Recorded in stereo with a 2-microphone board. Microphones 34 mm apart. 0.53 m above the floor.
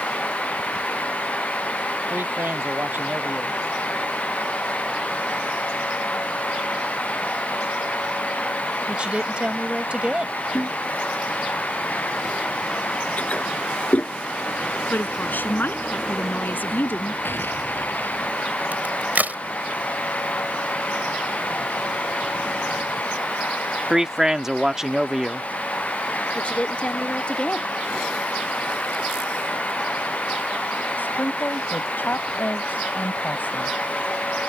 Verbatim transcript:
Three friends are watching over you. But you didn't tell me where to go. But of course you might have heard a noise if you didn't. Three friends are watching over you. But you didn't tell me where to go. Sprinkle with chopped eggs and parsley.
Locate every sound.
2.1 s a man speaking: 70° right (ahead or behind)
8.9 s a woman speaking: 35° right (ahead or behind)
10.6 s a toilet flushing: 45° left (ahead or behind)
14.9 s a woman speaking: 60° left (ahead or behind)
17.2 s an explosion: 80° left
18.7 s a crack: 55° right (ahead or behind)
23.9 s a man speaking: 15° right (ahead or behind)
26.4 s a woman speaking: 40° left (ahead or behind)
31.0 s a woman speaking: 60° left (ahead or behind)